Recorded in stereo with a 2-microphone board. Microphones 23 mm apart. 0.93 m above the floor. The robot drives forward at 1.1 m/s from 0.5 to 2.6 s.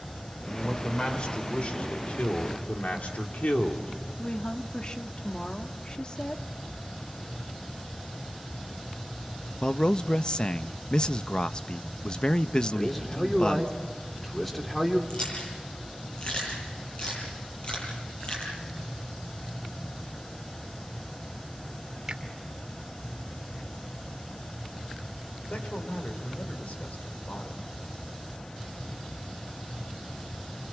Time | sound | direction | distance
0.4 | a man speaking | 35° left (ahead or behind) | 3.5 m
4.2 | a woman speaking | 35° left (ahead or behind) | 1.6 m
9.6 | a man speaking | 35° left (ahead or behind) | 0.6 m
12.8 | a man speaking | 10° left (ahead or behind) | 3 m
15.1 | chewing | 40° left (ahead or behind) | 8.5 m
22.1 | a finger snap | 25° right (ahead or behind) | 2.5 m
25.5 | a man speaking | 80° left | 4 m